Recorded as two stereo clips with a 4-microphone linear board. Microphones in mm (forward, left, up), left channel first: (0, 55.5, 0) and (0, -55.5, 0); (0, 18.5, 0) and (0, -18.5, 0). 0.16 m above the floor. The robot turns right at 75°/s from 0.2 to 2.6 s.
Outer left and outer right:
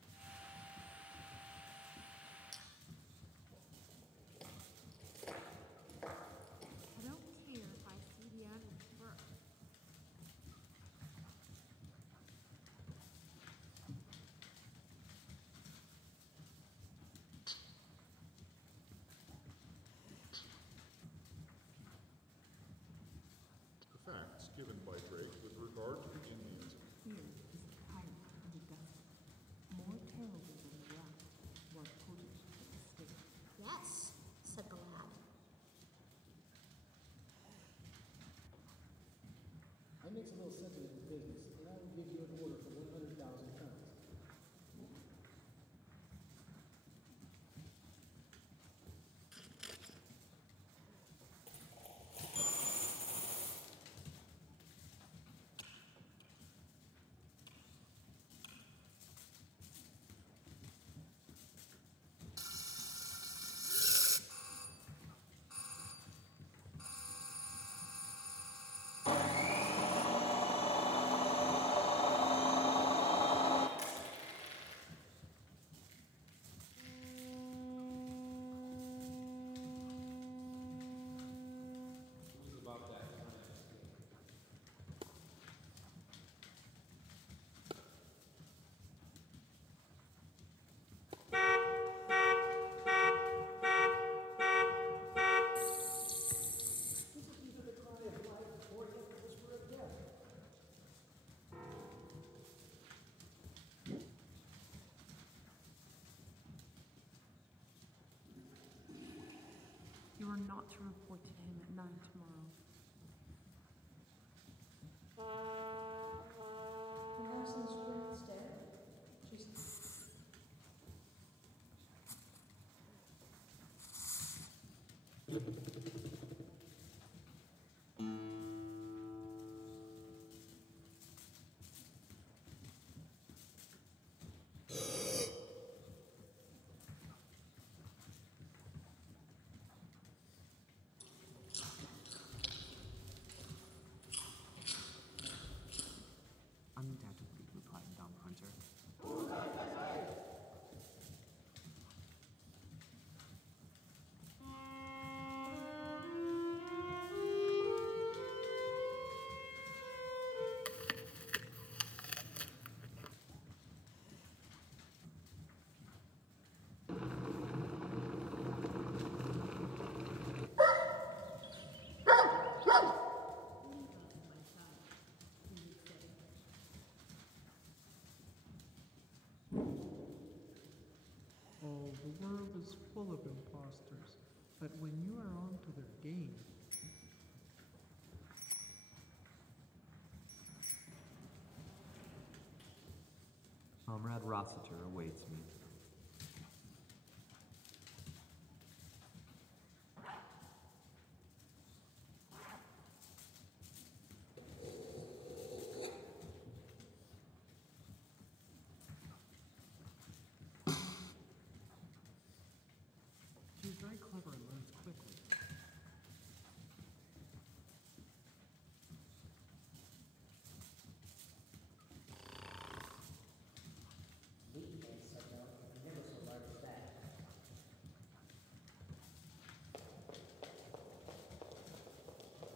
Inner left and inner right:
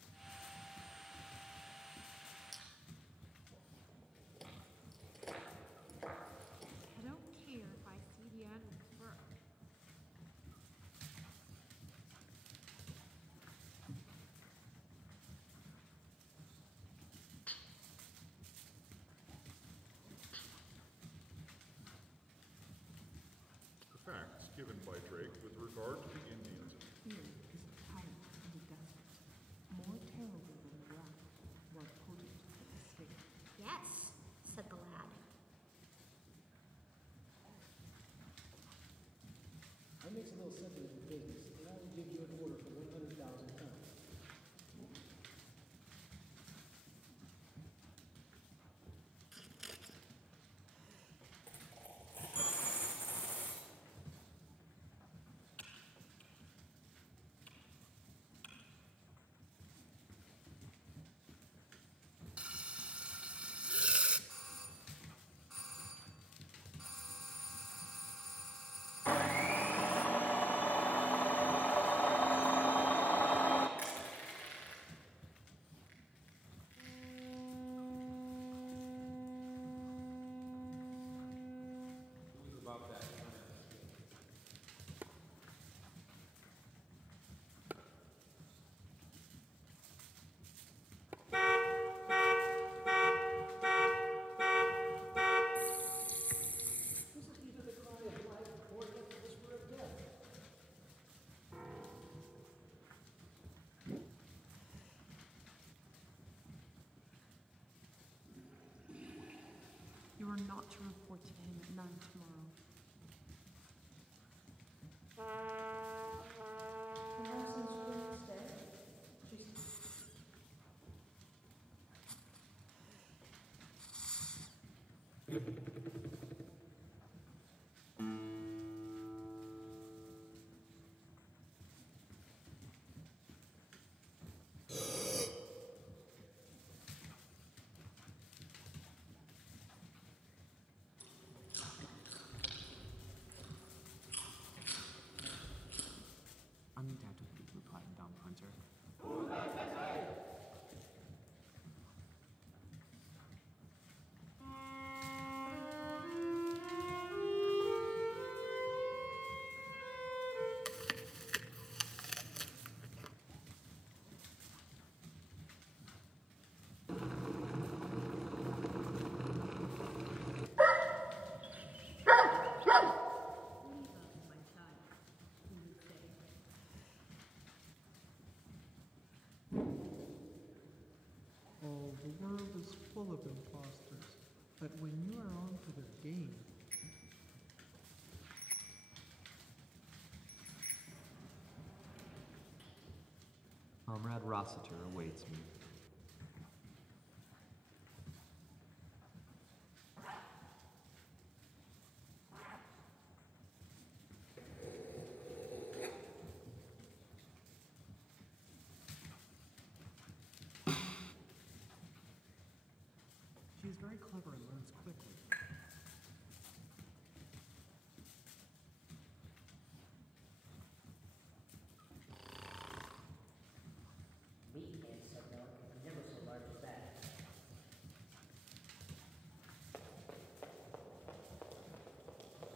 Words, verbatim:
I don't care if I see the animal first. Facts given by Drake with regard to the Indians. Here is the pirate in the dust. More terrible than the last was put it to the stake. Yes, said the lad. That makes a little sense of the business, and I will give you an order for one hundred thousand tons. You are not to report to him at nine tomorrow. Undoubtedly, replied Dom Hunter. The world is full of imposters, but when you are on to their game, Comrade Rossiter awaits me. He's very clever and learns quickly. We can't set down, never so large as that.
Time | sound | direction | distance
2.5 | a squeak | 5° left (ahead or behind) | 4.5 m
7.0 | a woman speaking | 25° right (ahead or behind) | 1.5 m
13.9 | a cupboard door | 25° left (ahead or behind) | 0.8 m
17.5 | dishes clattering | 40° left (ahead or behind) | 1.3 m
23.9 | a man speaking | 45° right (ahead or behind) | 1.6 m
27.1 | a woman speaking | 20° right (ahead or behind) | 1.7 m
33.6 | a woman speaking | 40° right (ahead or behind) | 1.5 m
40.0 | a man speaking | 40° left (ahead or behind) | 5 m
44.7 | a whoosh | 50° left (ahead or behind) | 6 m
49.3 | scissors | 5° right (ahead or behind) | 1.0 m
51.5 | a dropped coin | 70° left (ahead or behind) | 4 m
55.6 | typing on a keyboard | 40° left (ahead or behind) | 3 m
62.4 | frying | 35° right (ahead or behind) | 0.7 m
64.3 | a doorbell | 5° left (ahead or behind) | 2.5 m
69.0 | a blender | 60° left (ahead or behind) | 2 m
73.8 | crushing | 65° left (ahead or behind) | 5.5 m
76.8 | a violin | 55° left (ahead or behind) | 4.5 m
82.3 | a man speaking | 60° left (ahead or behind) | 7 m
85.0 | chopping | 55° right (ahead or behind) | 1.1 m
91.3 | an alarm | 5° right (ahead or behind) | 2.5 m
95.5 | a running tap | 45° left (ahead or behind) | 1.5 m
97.1 | a man speaking | 20° left (ahead or behind) | 5.5 m
101.5 | a piano | 5° left (ahead or behind) | 6.5 m
103.8 | a whoosh | 35° right (ahead or behind) | 0.6 m
108.2 | a toilet flushing | 30° right (ahead or behind) | 9 m
110.2 | a woman speaking | 15° right (ahead or behind) | 1.2 m
115.2 | a trumpet | 50° right (ahead or behind) | 1.1 m
117.2 | a woman speaking | 50° left (ahead or behind) | 6.5 m
119.5 | a hiss | 25° left (ahead or behind) | 0.9 m
125.3 | cutlery clinking | 45° left (ahead or behind) | 1.3 m
128.0 | a guitar | 60° left (ahead or behind) | 3 m
134.7 | breathing | 5° left (ahead or behind) | 1.2 m
141.0 | chewing | 65° left (ahead or behind) | 3.5 m
146.8 | a man speaking | centre (ahead or behind) | 1.0 m
149.0 | a shout | 30° left (ahead or behind) | 1.4 m
154.4 | a violin | 65° left (ahead or behind) | 6 m
160.7 | chewing | 10° left (ahead or behind) | 0.6 m
166.9 | boiling | 10° right (ahead or behind) | 0.8 m
170.6 | a dog barking | 40° right (ahead or behind) | 1.0 m
173.6 | a woman speaking | 50° left (ahead or behind) | 2.5 m
179.5 | a whoosh | 45° left (ahead or behind) | 4 m
181.6 | a woman speaking | 5° left (ahead or behind) | 1.1 m
186.7 | a bicycle bell | 50° left (ahead or behind) | 2.5 m
190.9 | a sliding door | 5° right (ahead or behind) | 5.5 m
193.9 | a man speaking | 20° left (ahead or behind) | 1.2 m
200.0 | a zipper | 5° right (ahead or behind) | 4 m
204.4 | keys jangling | 55° left (ahead or behind) | 1.7 m
206.4 | a cupboard door | 50° left (ahead or behind) | 2.5 m
210.7 | a snare drum | 35° left (ahead or behind) | 0.5 m
213.6 | a man speaking | 10° right (ahead or behind) | 1.1 m
215.3 | tapping | 65° left (ahead or behind) | 1.3 m
222.1 | snoring | 5° left (ahead or behind) | 0.7 m
224.4 | a man speaking | 70° left (ahead or behind) | 8 m
229.7 | running footsteps | 70° left (ahead or behind) | 4.5 m